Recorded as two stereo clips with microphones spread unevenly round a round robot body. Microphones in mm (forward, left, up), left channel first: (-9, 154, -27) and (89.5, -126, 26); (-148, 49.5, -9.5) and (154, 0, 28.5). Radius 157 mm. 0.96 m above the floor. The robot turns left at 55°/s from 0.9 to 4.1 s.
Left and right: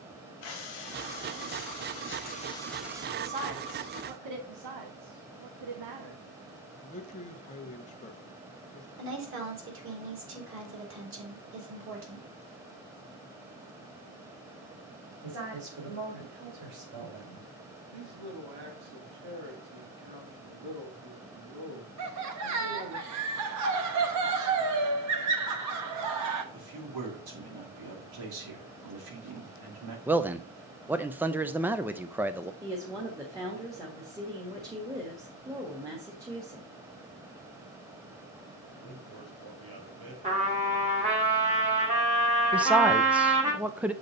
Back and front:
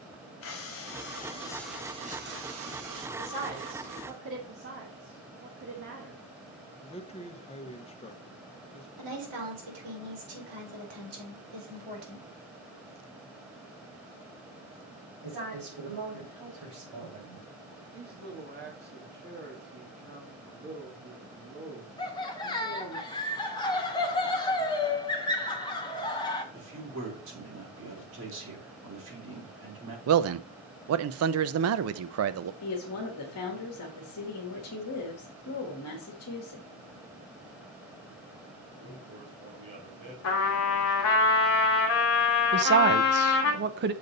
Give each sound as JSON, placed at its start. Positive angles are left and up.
{"t": 0.4, "sound": "breathing", "azimuth_deg": 125, "distance_m": 1.2}
{"t": 3.2, "sound": "a woman speaking", "azimuth_deg": 5, "distance_m": 3.0}
{"t": 4.5, "sound": "a woman speaking", "azimuth_deg": -70, "distance_m": 1.2}
{"t": 6.8, "sound": "a man speaking", "azimuth_deg": 130, "distance_m": 0.9}
{"t": 9.0, "sound": "a woman speaking", "azimuth_deg": -20, "distance_m": 3.5}
{"t": 15.2, "sound": "a woman speaking", "azimuth_deg": -35, "distance_m": 4.0}
{"t": 17.9, "sound": "a man speaking", "azimuth_deg": -70, "distance_m": 2.5}
{"t": 22.0, "sound": "laughter", "azimuth_deg": -115, "distance_m": 1.1}
{"t": 26.5, "sound": "a man speaking", "azimuth_deg": -60, "distance_m": 3.5}
{"t": 30.1, "sound": "a man speaking", "azimuth_deg": 20, "distance_m": 0.5}
{"t": 32.6, "sound": "a woman speaking", "azimuth_deg": -155, "distance_m": 1.5}
{"t": 38.8, "sound": "a man speaking", "azimuth_deg": -70, "distance_m": 3.5}
{"t": 40.2, "sound": "a trumpet", "azimuth_deg": -145, "distance_m": 1.7}
{"t": 42.5, "sound": "a woman speaking", "azimuth_deg": 30, "distance_m": 0.6}